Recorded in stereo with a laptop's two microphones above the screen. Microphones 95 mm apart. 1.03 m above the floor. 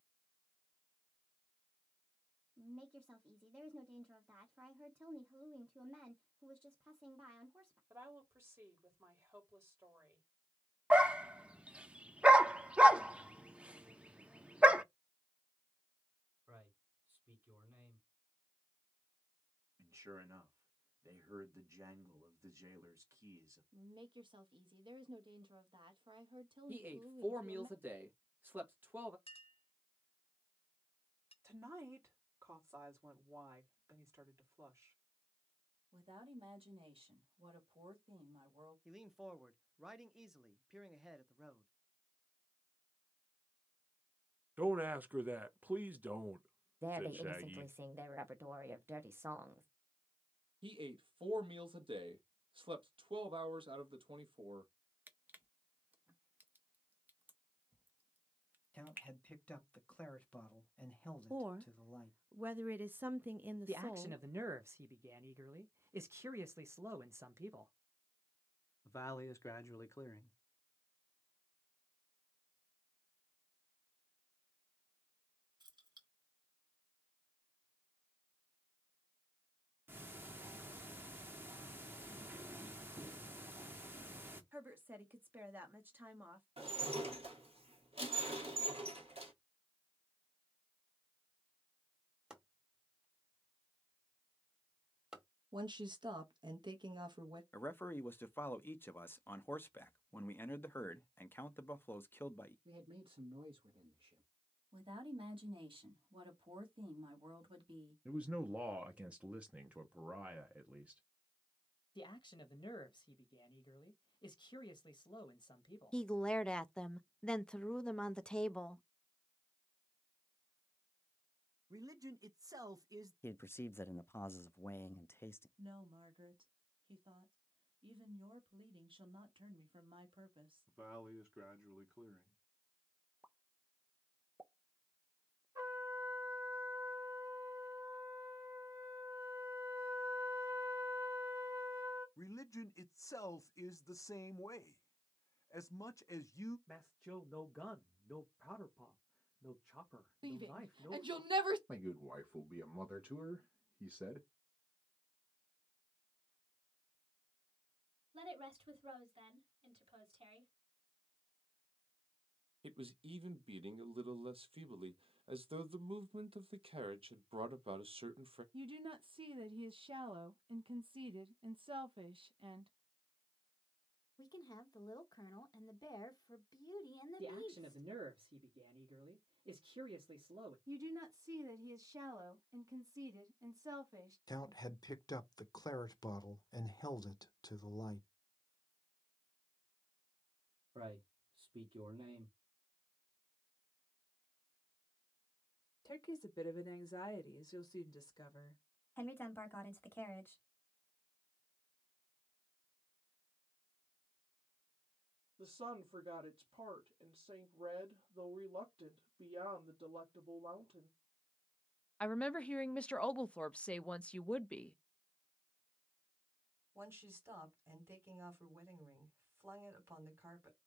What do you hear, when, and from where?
2.6 s a woman speaking: 20° right (ahead or behind), 1.6 m
7.9 s a woman speaking: 25° right (ahead or behind), 2.5 m
10.9 s a dog barking: 10° right (ahead or behind), 0.6 m
16.5 s a man speaking: 20° right (ahead or behind), 2.5 m
19.8 s a man speaking: 30° right (ahead or behind), 1.9 m
23.7 s a woman speaking: 60° right (ahead or behind), 1.0 m
26.7 s a man speaking: 20° right (ahead or behind), 1.5 m
29.3 s a clink: 85° left, 0.8 m
31.4 s a woman speaking: 30° right (ahead or behind), 2.5 m
35.9 s a woman speaking: 70° right (ahead or behind), 2.5 m
38.9 s a man speaking: 5° right (ahead or behind), 0.6 m
44.6 s a man speaking: 15° right (ahead or behind), 0.7 m
46.8 s a woman speaking: 25° right (ahead or behind), 0.8 m
50.6 s a man speaking: 65° right (ahead or behind), 1.0 m
55.1 s crushing: 20° right (ahead or behind), 0.5 m
58.7 s a man speaking: 10° left (ahead or behind), 1.0 m
61.3 s a woman speaking: 20° right (ahead or behind), 0.6 m
63.7 s a man speaking: 25° right (ahead or behind), 1.0 m
68.8 s a man speaking: 30° left (ahead or behind), 0.8 m
75.6 s keys jangling: 50° right (ahead or behind), 2.5 m
79.9 s ticking: 20° right (ahead or behind), 1.1 m
84.5 s a woman speaking: 20° right (ahead or behind), 1.7 m
86.6 s dishes clattering: 85° right, 1.7 m
92.3 s chopping: 10° right (ahead or behind), 2 m
95.5 s a woman speaking: 50° right (ahead or behind), 0.9 m
97.5 s a man speaking: 25° left (ahead or behind), 0.8 m
102.7 s a man speaking: 70° right (ahead or behind), 1.5 m
104.7 s a woman speaking: 65° right (ahead or behind), 1.6 m
108.0 s a man speaking: 15° right (ahead or behind), 0.7 m
112.0 s a man speaking: 50° left (ahead or behind), 1.3 m
115.9 s a woman speaking: 10° left (ahead or behind), 0.7 m
121.7 s a man speaking: 40° right (ahead or behind), 0.6 m
123.2 s a man speaking: 25° left (ahead or behind), 0.5 m
125.6 s a woman speaking: 65° right (ahead or behind), 1.2 m
130.7 s a man speaking: 10° right (ahead or behind), 0.8 m
133.2 s a pop: 20° right (ahead or behind), 0.5 m
135.6 s a trumpet: 30° right (ahead or behind), 2.5 m
142.2 s a man speaking: 35° left (ahead or behind), 0.7 m
146.7 s a man speaking: centre (ahead or behind), 1.1 m
150.2 s a shout: 55° right (ahead or behind), 0.8 m
151.7 s a man speaking: 15° right (ahead or behind), 1.2 m
158.1 s a woman speaking: 80° right, 2.5 m
162.6 s a man speaking: 75° right (ahead or behind), 0.8 m
168.5 s a woman speaking: 65° right (ahead or behind), 0.6 m
174.2 s a woman speaking: 45° left (ahead or behind), 1.1 m
177.2 s a man speaking: 75° right (ahead or behind), 2 m
180.7 s a woman speaking: 35° right (ahead or behind), 2 m
184.3 s a man speaking: 40° left (ahead or behind), 0.6 m
190.8 s a man speaking: 65° right (ahead or behind), 1.6 m
195.8 s a woman speaking: 40° left (ahead or behind), 1.2 m
199.0 s a woman speaking: 25° left (ahead or behind), 1.7 m
205.4 s a woman speaking: 75° right (ahead or behind), 1.9 m
212.0 s a woman speaking: 15° left (ahead or behind), 0.5 m
216.8 s a woman speaking: 25° right (ahead or behind), 2.5 m